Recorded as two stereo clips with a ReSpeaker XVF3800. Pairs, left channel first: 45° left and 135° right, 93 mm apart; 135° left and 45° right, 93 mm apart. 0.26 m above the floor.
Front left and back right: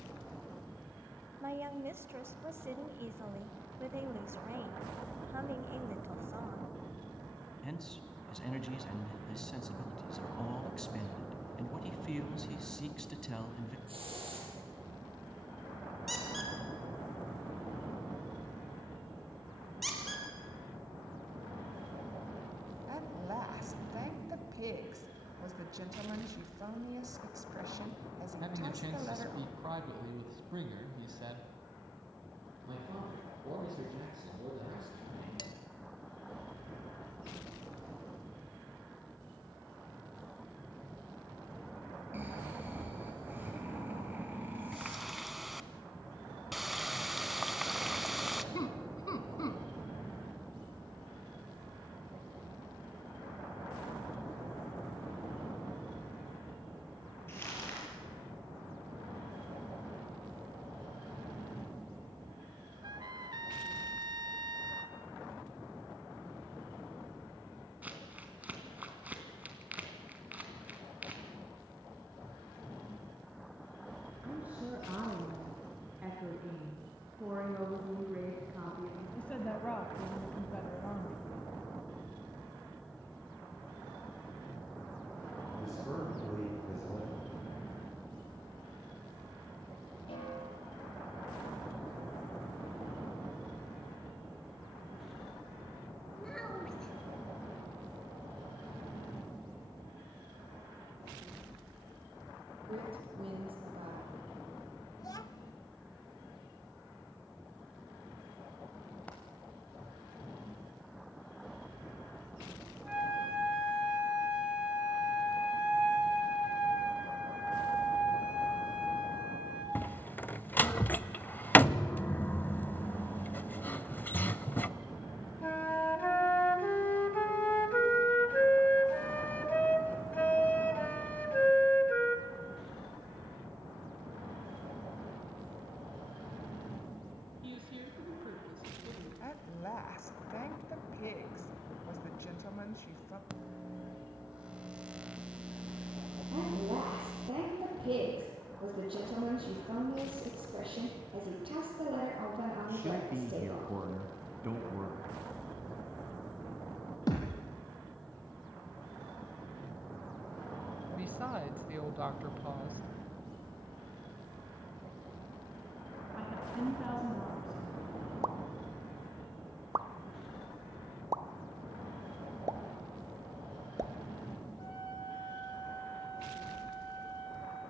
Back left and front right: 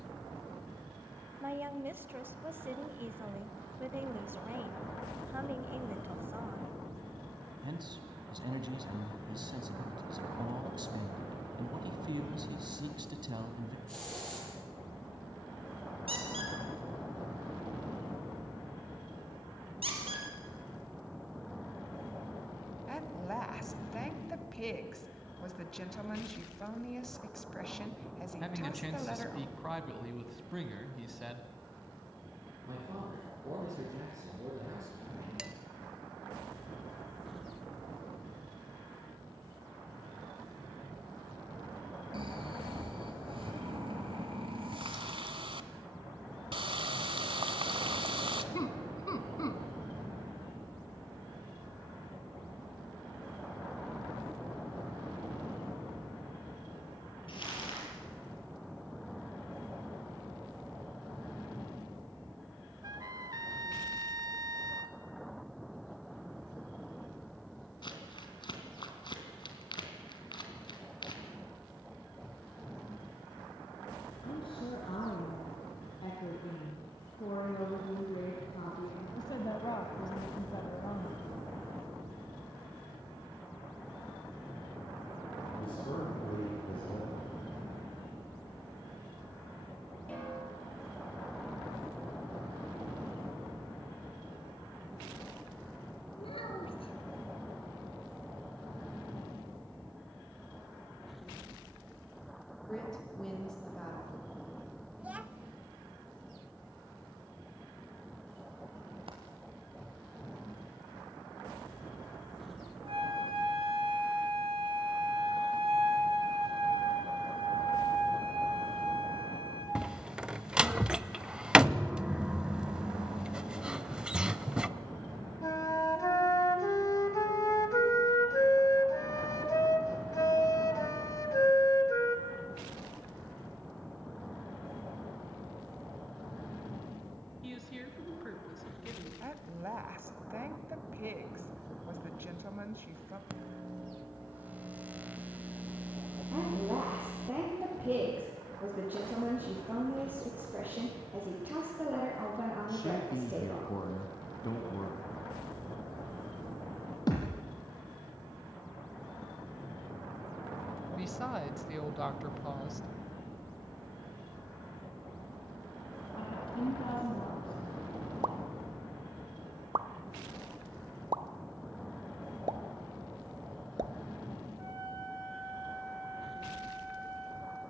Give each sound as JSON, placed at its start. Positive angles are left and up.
{"t": 1.4, "sound": "a woman speaking", "azimuth_deg": -95, "distance_m": 1.3}
{"t": 7.6, "sound": "a man speaking", "azimuth_deg": -35, "distance_m": 2.5}
{"t": 13.9, "sound": "a hiss", "azimuth_deg": -145, "distance_m": 8.0}
{"t": 16.1, "sound": "a squeak", "azimuth_deg": -45, "distance_m": 5.0}
{"t": 22.9, "sound": "a woman speaking", "azimuth_deg": -140, "distance_m": 1.9}
{"t": 28.4, "sound": "a man speaking", "azimuth_deg": -135, "distance_m": 2.0}
{"t": 32.6, "sound": "a man speaking", "azimuth_deg": -95, "distance_m": 4.5}
{"t": 35.4, "sound": "dishes clattering", "azimuth_deg": 35, "distance_m": 1.3}
{"t": 42.1, "sound": "snoring", "azimuth_deg": -65, "distance_m": 4.0}
{"t": 44.7, "sound": "a running tap", "azimuth_deg": -45, "distance_m": 1.3}
{"t": 48.5, "sound": "laughter", "azimuth_deg": 90, "distance_m": 2.0}
{"t": 57.3, "sound": "crumpling", "azimuth_deg": 110, "distance_m": 7.5}
{"t": 62.8, "sound": "a trumpet", "azimuth_deg": -95, "distance_m": 1.1}
{"t": 67.8, "sound": "crumpling", "azimuth_deg": 155, "distance_m": 3.0}
{"t": 74.2, "sound": "a woman speaking", "azimuth_deg": 150, "distance_m": 3.5}
{"t": 79.2, "sound": "a woman speaking", "azimuth_deg": 120, "distance_m": 1.8}
{"t": 85.6, "sound": "a man speaking", "azimuth_deg": 125, "distance_m": 9.0}
{"t": 90.1, "sound": "a snare drum", "azimuth_deg": 55, "distance_m": 8.5}
{"t": 96.2, "sound": "a child speaking", "azimuth_deg": 130, "distance_m": 4.0}
{"t": 102.7, "sound": "a woman speaking", "azimuth_deg": -140, "distance_m": 7.5}
{"t": 105.0, "sound": "a child speaking", "azimuth_deg": 25, "distance_m": 0.6}
{"t": 109.1, "sound": "a dropped coin", "azimuth_deg": -30, "distance_m": 4.0}
{"t": 112.8, "sound": "a flute", "azimuth_deg": -60, "distance_m": 4.0}
{"t": 119.8, "sound": "a door slam", "azimuth_deg": 20, "distance_m": 0.6}
{"t": 125.4, "sound": "a flute", "azimuth_deg": 110, "distance_m": 1.7}
{"t": 137.4, "sound": "a woman speaking", "azimuth_deg": -135, "distance_m": 3.5}
{"t": 139.2, "sound": "a woman speaking", "azimuth_deg": 5, "distance_m": 1.6}
{"t": 143.3, "sound": "a microwave", "azimuth_deg": -85, "distance_m": 0.7}
{"t": 146.3, "sound": "a woman speaking", "azimuth_deg": -120, "distance_m": 6.0}
{"t": 152.7, "sound": "a man speaking", "azimuth_deg": 165, "distance_m": 2.0}
{"t": 157.1, "sound": "a thud", "azimuth_deg": 90, "distance_m": 4.5}
{"t": 160.9, "sound": "a woman speaking", "azimuth_deg": -130, "distance_m": 0.9}
{"t": 166.2, "sound": "a woman speaking", "azimuth_deg": 145, "distance_m": 3.5}
{"t": 168.2, "sound": "a pop", "azimuth_deg": -85, "distance_m": 0.6}
{"t": 174.6, "sound": "a flute", "azimuth_deg": 15, "distance_m": 6.5}